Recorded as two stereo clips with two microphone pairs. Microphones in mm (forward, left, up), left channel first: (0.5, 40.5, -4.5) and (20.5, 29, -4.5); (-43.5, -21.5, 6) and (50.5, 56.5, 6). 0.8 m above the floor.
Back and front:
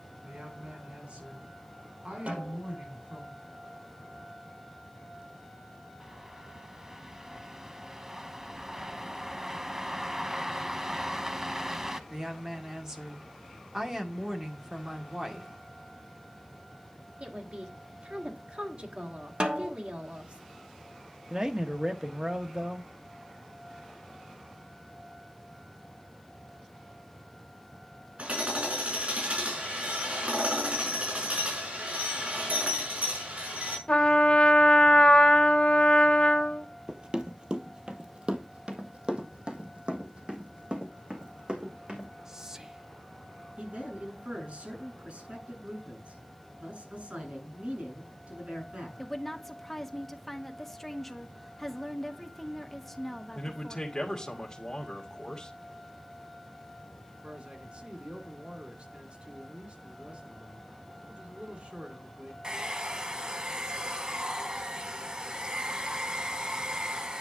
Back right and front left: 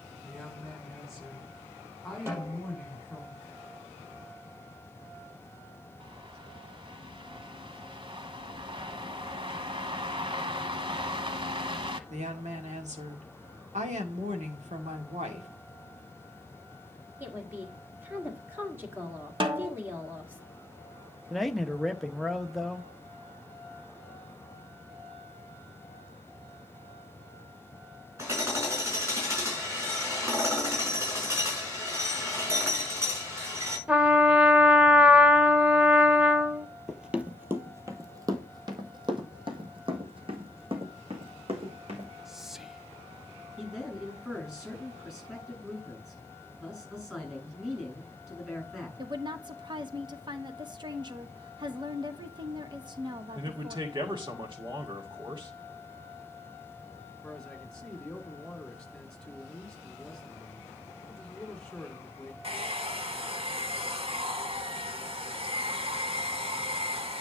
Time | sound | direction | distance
0.2 | a woman speaking | 50° right | 3.5 m
2.3 | a snare drum | 30° right | 5.5 m
6.0 | a bird | 30° left | 0.8 m
12.1 | a woman speaking | 35° left | 2.0 m
17.2 | a woman speaking | 35° right | 1.6 m
19.4 | a snare drum | straight ahead | 1.2 m
21.3 | a man speaking | 50° right | 0.9 m
28.2 | hammering | 30° right | 5 m
33.9 | a trumpet | 115° left | 0.7 m
36.9 | running footsteps | 45° right | 1.0 m
42.2 | whispering | 40° right | 0.7 m
43.6 | a man speaking | 45° right | 7 m
49.0 | a woman speaking | 70° left | 1.1 m
53.4 | a man speaking | 85° left | 2 m
57.2 | a man speaking | 55° right | 2.5 m
62.4 | a hair dryer | 15° left | 1.1 m